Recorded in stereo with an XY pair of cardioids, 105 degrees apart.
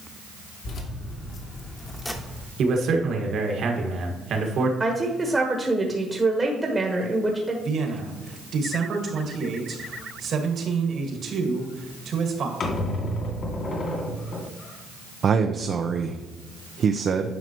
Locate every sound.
0.6 s keys jangling: 70° left, 2.5 m; by 2.5 s 20° right, 1.3 m
2.6 s a man speaking: 60° right, 1.7 m
4.8 s a woman speaking: 20° right, 1.3 m
7.6 s a man speaking: 55° right, 1.9 m
12.6 s a squeak: 50° left, 2 m
15.2 s a man speaking: 50° right, 0.7 m